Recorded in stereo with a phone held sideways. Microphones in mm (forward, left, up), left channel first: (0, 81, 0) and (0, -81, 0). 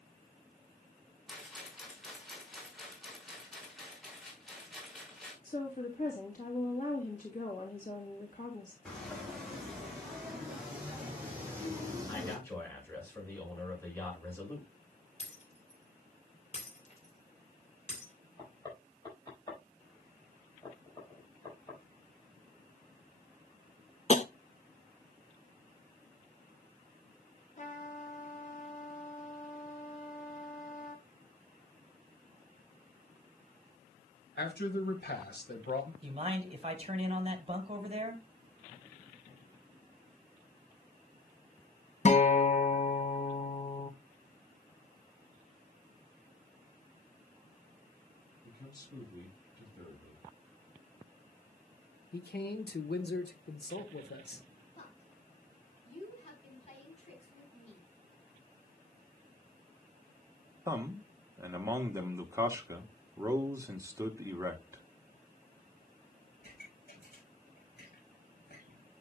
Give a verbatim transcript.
So for the present, I will allow him to go on his own recognizance. I got your address from the owner of the yacht Resolute. After the repast, they brought... You mind if I turn in on that bunk over there? He comes smoothly to Thurley. He came to Windsor to consult with us. But you have been playing tricks with me. Some, and among them Lukashka, rose and stood erect.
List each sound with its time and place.
1.3 s a rattle: centre (ahead or behind), 5 m
5.5 s a woman speaking: 55° left (ahead or behind), 2.5 m
8.8 s footsteps: 5° left (ahead or behind), 6 m; by 12.4 s 25° right (ahead or behind), 3.5 m
12.1 s a man speaking: 15° left (ahead or behind), 6.5 m
15.2 s breaking glass: 45° left (ahead or behind), 3 m
18.4 s knocking: 25° left (ahead or behind), 4.5 m
24.1 s tapping: 45° left (ahead or behind), 0.8 m
27.6 s a trumpet: 50° left (ahead or behind), 2.5 m
34.4 s a man speaking: 80° left, 1.7 m
36.0 s a man speaking: 35° right (ahead or behind), 1.8 m
42.0 s a guitar: 45° left (ahead or behind), 0.8 m
48.4 s a man speaking: 25° left (ahead or behind), 6 m
52.1 s a man speaking: 75° left (ahead or behind), 1.2 m
54.8 s a woman speaking: 40° left (ahead or behind), 4 m
60.7 s a man speaking: 15° right (ahead or behind), 1.1 m
66.4 s a pop: 80° left, 4.5 m